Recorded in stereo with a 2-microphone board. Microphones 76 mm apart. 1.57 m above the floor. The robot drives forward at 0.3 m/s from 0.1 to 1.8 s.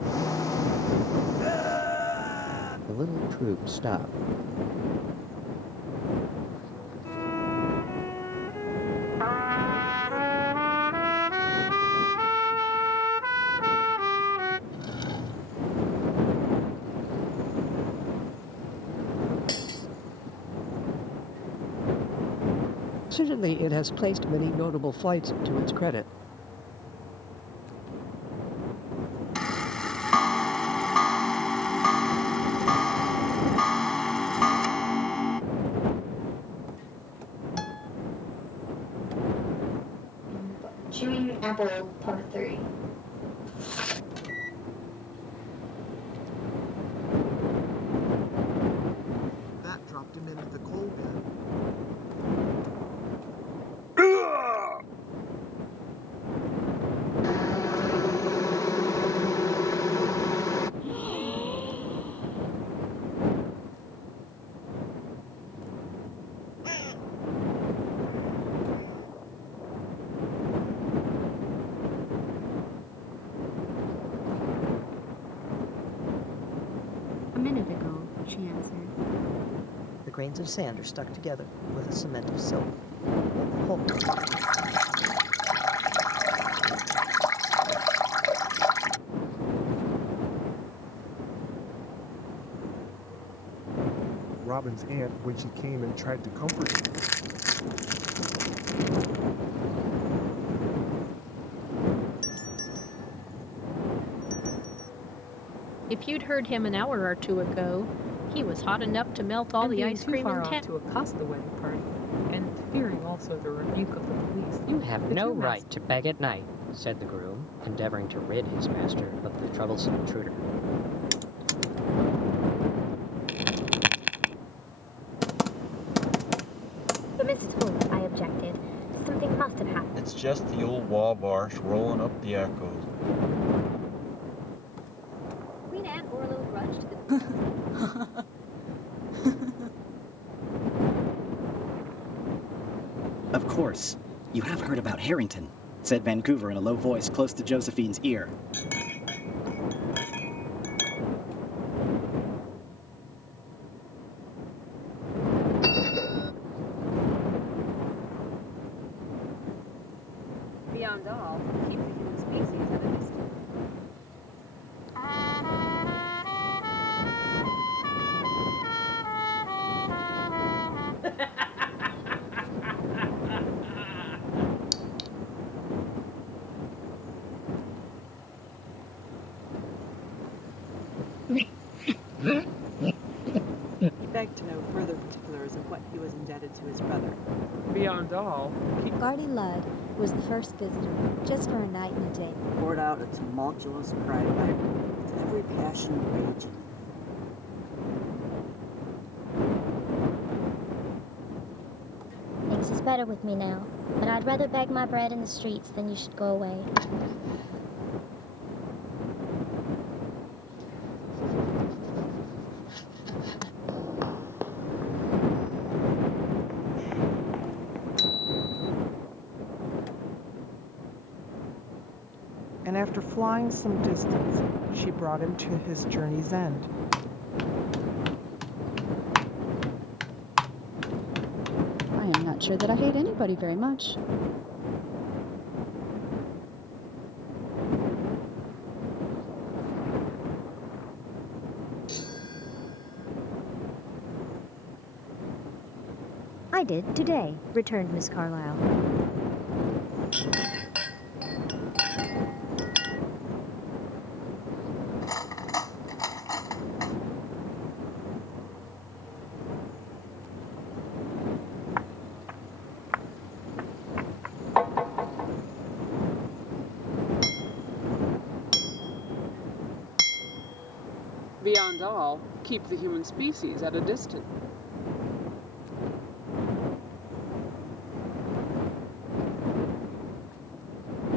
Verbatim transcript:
The little troop stopped. Certainly, it has placed many notable flights to its credit. Chewing Apple Part three. That dropped him into the coal bin. A minute ago, she answered. The grains of sand are stuck together with a cement of silk. Pull. Robin's aunt when she came and tried to comfort him. If you'd heard him an hour or two ago, he was hot enough to melt all and the ice cream in town. To accost the wedding party, and fearing also the rebuke of the police. You have the no right to beg at night, said the groom, endeavoring to rid his master of the troublesome intruder. Missus Holt, I objected. Something must have happened. It's just the old Wabash rolling up the echoes. Queen Anne bore a little grudge to the... Of course. You have heard about Harrington, said Vancouver in a low voice close to Josephine's ear. Beyond all, keep the human species at a distance. He begged to know further particulars of what he was indebted to his brother. Beyond all, keep... Gardy Ludd was the first visitor, just for a night and a day. Poured out a tumultuous cry with every passion raging. Things is better with me now, but I'd rather beg my bread in the streets than you should go away. And after flying some distance, she brought him to his journey's end. I am not sure that I hate anybody very much. I did today, returned Miss Carlyle. Beyond all, keep the human species at a distance.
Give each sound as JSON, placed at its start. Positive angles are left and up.
{"t": 1.4, "sound": "a shout", "side_deg": 55}
{"t": 2.9, "sound": "a man speaking", "side_deg": -65}
{"t": 7.0, "sound": "a violin", "side_deg": 35}
{"t": 9.2, "sound": "a trumpet", "side_deg": -45}
{"t": 14.7, "sound": "a drawer", "side_deg": 80}
{"t": 19.5, "sound": "breaking glass", "side_deg": 75}
{"t": 23.1, "sound": "a man speaking", "side_deg": 80}
{"t": 29.4, "sound": "a chime", "side_deg": 5}
{"t": 37.6, "sound": "a guitar", "side_deg": 5}
{"t": 40.3, "sound": "chewing", "side_deg": 15}
{"t": 44.1, "sound": "a microwave", "side_deg": 5}
{"t": 49.6, "sound": "a man speaking", "side_deg": 50}
{"t": 54.0, "sound": "a scream", "side_deg": -40}
{"t": 57.2, "sound": "boiling", "side_deg": 50}
{"t": 60.8, "sound": "a gasp", "side_deg": 20}
{"t": 66.6, "sound": "a bird", "side_deg": 75}
{"t": 77.3, "sound": "a woman speaking", "side_deg": 25}
{"t": 80.1, "sound": "a man speaking", "side_deg": 55}
{"t": 83.9, "sound": "a running tap", "side_deg": 45}
{"t": 94.4, "sound": "a man speaking", "side_deg": -50}
{"t": 96.5, "sound": "crushing", "side_deg": 35}
{"t": 102.2, "sound": "a doorbell", "side_deg": 85}
{"t": 105.9, "sound": "a woman speaking", "side_deg": 15}
{"t": 109.6, "sound": "a woman speaking", "side_deg": 40}
{"t": 114.7, "sound": "a man speaking", "side_deg": -70}
{"t": 121.1, "sound": "crushing", "side_deg": -60}
{"t": 123.3, "sound": "a crack", "side_deg": -25}
{"t": 125.2, "sound": "typing on a keyboard", "side_deg": -5}
{"t": 127.2, "sound": "a woman speaking", "side_deg": 20}
{"t": 130.0, "sound": "a man speaking", "side_deg": 5}
{"t": 135.7, "sound": "a woman speaking", "side_deg": -25}
{"t": 137.1, "sound": "laughter", "side_deg": -55}
{"t": 143.3, "sound": "a man speaking", "side_deg": -5}
{"t": 148.5, "sound": "a clink", "side_deg": 25}
{"t": 155.6, "sound": "a bell", "side_deg": 50}
{"t": 160.7, "sound": "a woman speaking", "side_deg": -35}
{"t": 164.9, "sound": "a trumpet", "side_deg": 60}
{"t": 171.0, "sound": "laughter", "side_deg": 25}
{"t": 174.7, "sound": "a clink", "side_deg": -5}
{"t": 181.3, "sound": "a squeak", "side_deg": 0}
{"t": 184.0, "sound": "a woman speaking", "side_deg": -30}
{"t": 187.7, "sound": "a woman speaking", "side_deg": -35}
{"t": 189.0, "sound": "a woman speaking", "side_deg": 85}
{"t": 192.4, "sound": "a man speaking", "side_deg": -40}
{"t": 202.5, "sound": "a woman speaking", "side_deg": -75}
{"t": 206.8, "sound": "chopping", "side_deg": 75}
{"t": 213.7, "sound": "footsteps", "side_deg": -45}
{"t": 218.0, "sound": "a bicycle bell", "side_deg": -60}
{"t": 222.6, "sound": "a woman speaking", "side_deg": -25}
{"t": 226.9, "sound": "typing on a keyboard", "side_deg": -5}
{"t": 231.9, "sound": "a woman speaking", "side_deg": -85}
{"t": 241.9, "sound": "a chime", "side_deg": 85}
{"t": 246.5, "sound": "a woman speaking", "side_deg": 35}
{"t": 250.1, "sound": "a clink", "side_deg": -20}
{"t": 255.0, "sound": "cutlery clinking", "side_deg": 50}
{"t": 261.8, "sound": "footsteps", "side_deg": -35}
{"t": 264.6, "sound": "tapping", "side_deg": 0}
{"t": 267.2, "sound": "hammering", "side_deg": -70}
{"t": 271.4, "sound": "a woman speaking", "side_deg": -80}